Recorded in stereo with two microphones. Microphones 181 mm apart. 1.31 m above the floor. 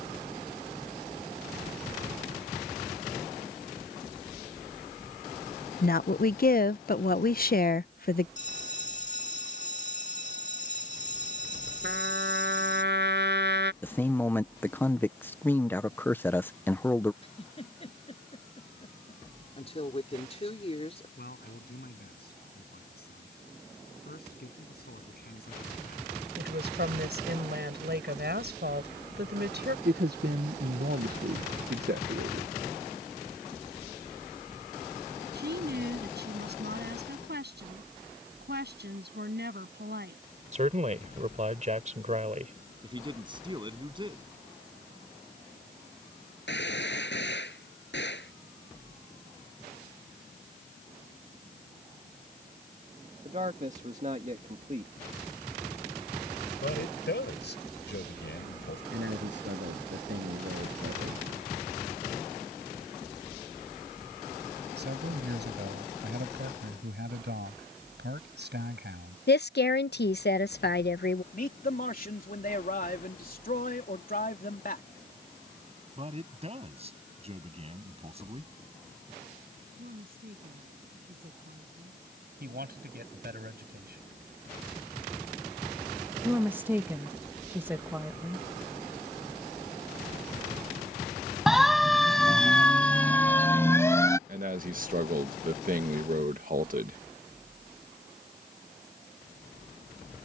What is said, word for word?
Not what we give, but what we share for the At the same moment, the convict screamed out a curse at us and hurled a... Until within two years... Well, I will do my best. First, get to the source of Chinese... It was from this inland lake of asphalt that the material... It has been enormously exaggerated. She knew that she must not ask a question. Questions were never polite. Certainly, replied Jackson dryly. If he didn't steal it, who did? The darkness was not yet complete. But it does, Joe began, because... And as he struggled, the thing he rode faltered. Several years ago, I had a partner who had a dog, part staghound. This guarantee satisfied everyone. Meet the Martians when they arrive and destroy or drive them back. But it does, Joe began impulsively. You're mistaken, he said quietly. He wanted to get a better education. You are mistaken, she said quietly. And as he struggled, the thing we rode halted.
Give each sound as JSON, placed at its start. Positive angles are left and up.
{"t": 5.8, "sound": "a woman speaking", "side_deg": 55}
{"t": 8.4, "sound": "a bell", "side_deg": 45}
{"t": 11.8, "sound": "a trumpet", "side_deg": -70}
{"t": 13.8, "sound": "a man speaking", "side_deg": 10}
{"t": 17.2, "sound": "a giggle", "side_deg": 30}
{"t": 19.6, "sound": "a woman speaking", "side_deg": 35}
{"t": 21.2, "sound": "a man speaking", "side_deg": 60}
{"t": 26.4, "sound": "a woman speaking", "side_deg": -70}
{"t": 29.9, "sound": "a man speaking", "side_deg": -65}
{"t": 35.4, "sound": "a woman speaking", "side_deg": -65}
{"t": 40.5, "sound": "a man speaking", "side_deg": -40}
{"t": 42.8, "sound": "a man speaking", "side_deg": -25}
{"t": 46.5, "sound": "a gunshot", "side_deg": 85}
{"t": 53.2, "sound": "a man speaking", "side_deg": -40}
{"t": 56.6, "sound": "a man speaking", "side_deg": 75}
{"t": 58.9, "sound": "a man speaking", "side_deg": -85}
{"t": 64.8, "sound": "a man speaking", "side_deg": -70}
{"t": 69.3, "sound": "a woman speaking", "side_deg": 70}
{"t": 71.3, "sound": "a man speaking", "side_deg": 55}
{"t": 76.0, "sound": "a man speaking", "side_deg": -35}
{"t": 79.8, "sound": "a woman speaking", "side_deg": -55}
{"t": 82.4, "sound": "a man speaking", "side_deg": -60}
{"t": 86.2, "sound": "a woman speaking", "side_deg": -10}
{"t": 91.5, "sound": "a siren", "side_deg": 0}
{"t": 94.3, "sound": "a man speaking", "side_deg": -50}